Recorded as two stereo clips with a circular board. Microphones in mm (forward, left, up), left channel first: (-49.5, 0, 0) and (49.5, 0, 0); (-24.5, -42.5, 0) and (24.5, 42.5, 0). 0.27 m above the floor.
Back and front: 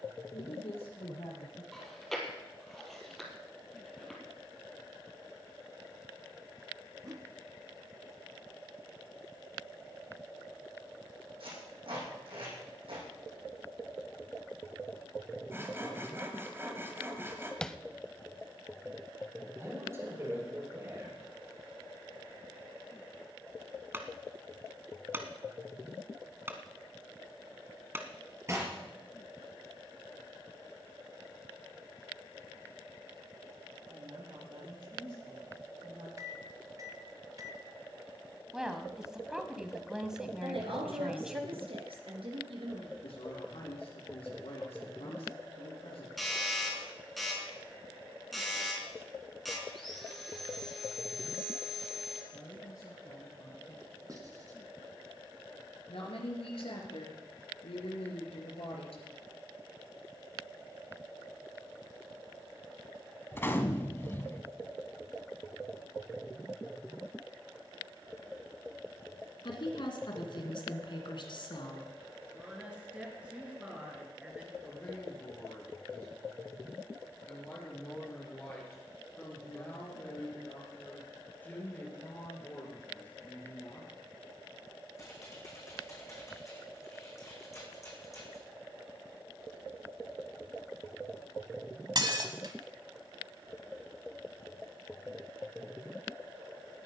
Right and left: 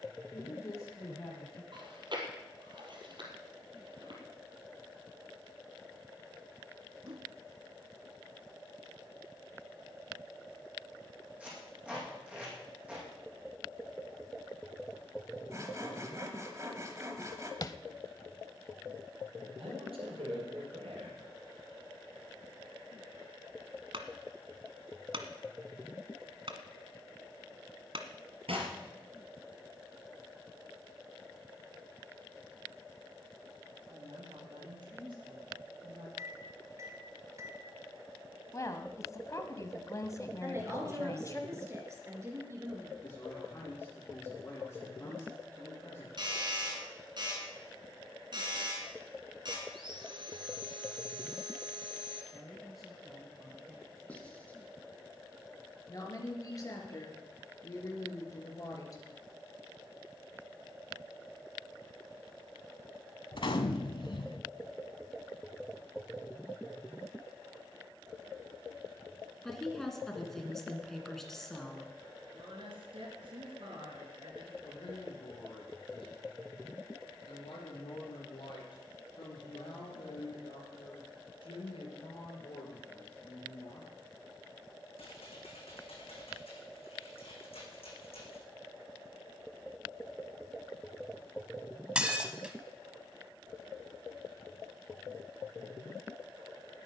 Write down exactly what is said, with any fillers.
Well, it's the property of the Glen Saint Mary And they all grew up Presbyterian Church. six sticks and didn't even live. His Royal Highness, the Prince of Wales, had promised that to the president. Not many weeks after, we removed the bodies. But he has other things than papers to sell. Gone a step too far, Evan. A rainboard. And like a northern light, comes now fading after. Jim may come on board with us, may he not?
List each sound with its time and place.
0.3 s a man speaking: 175° right, 7 m
1.7 s chewing: 95° left, 3 m
7.0 s a whoosh: 50° left, 0.9 m
11.4 s tape being pulled: 15° right, 6 m
15.5 s sawing: 40° left, 1.8 m
17.6 s tapping: 100° right, 0.6 m
19.6 s a man speaking: 60° left, 6 m
23.9 s a clunk: 65° left, 1.4 m
28.5 s knocking: 60° left, 3.5 m
33.9 s a woman speaking: 25° left, 8 m
36.2 s a microwave: 20° left, 1.5 m
38.5 s a woman speaking: 80° right, 1.6 m
40.4 s a woman speaking: straight ahead, 3.5 m
43.0 s a man speaking: 175° left, 8 m
46.2 s a doorbell: 90° left, 4.5 m
49.7 s sawing: 90° left, 2.5 m
52.3 s a man speaking: 145° left, 2 m
54.1 s writing: 50° right, 2.5 m
55.9 s a woman speaking: 175° right, 4 m
63.3 s a gunshot: 115° right, 1.0 m
69.4 s a woman speaking: 155° left, 2.5 m
72.3 s a woman speaking: 80° left, 3.5 m
74.6 s a man speaking: 115° right, 3.5 m
79.4 s a man speaking: 110° right, 4.5 m
85.0 s typing on a keyboard: 125° right, 5 m
92.0 s dishes clattering: 15° right, 1.3 m